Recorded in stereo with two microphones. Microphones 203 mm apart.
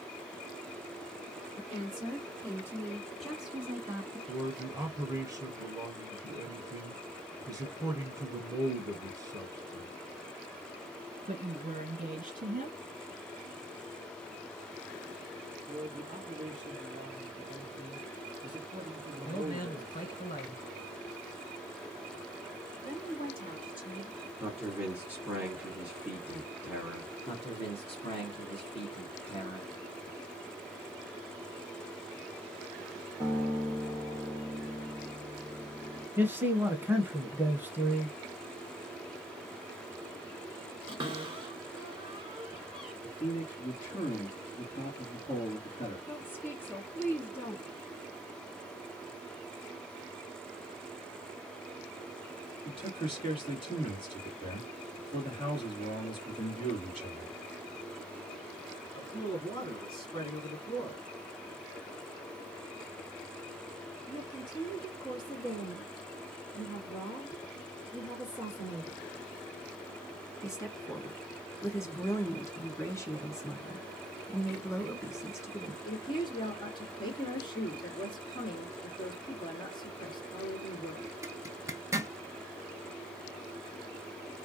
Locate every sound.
1.6 s a woman speaking: 25° left (ahead or behind), 2.5 m; by 4.2 s 20° right (ahead or behind), 2.0 m
4.3 s a man speaking: 15° right (ahead or behind), 1.0 m
11.3 s a woman speaking: 45° right (ahead or behind), 1.6 m
15.7 s a man speaking: 25° right (ahead or behind), 1.8 m
19.2 s a man speaking: 40° left (ahead or behind), 1.5 m
22.8 s a woman speaking: 40° left (ahead or behind), 1.6 m
24.4 s a man speaking: 10° right (ahead or behind), 1.3 m
27.3 s a man speaking: 30° left (ahead or behind), 1.1 m
33.2 s a guitar: 10° left (ahead or behind), 1.3 m
36.2 s a man speaking: 10° right (ahead or behind), 1.0 m
40.9 s a cupboard door: 20° right (ahead or behind), 2 m
43.0 s a man speaking: 40° left (ahead or behind), 2.5 m
46.1 s a woman speaking: 10° left (ahead or behind), 1.2 m
52.6 s a man speaking: 25° left (ahead or behind), 2.5 m
59.0 s a man speaking: 25° left (ahead or behind), 1.5 m
64.1 s a woman speaking: 20° left (ahead or behind), 2.5 m
70.4 s a woman speaking: 15° left (ahead or behind), 1.1 m
75.8 s a woman speaking: 25° left (ahead or behind), 2.0 m
81.2 s a zipper: 15° right (ahead or behind), 0.5 m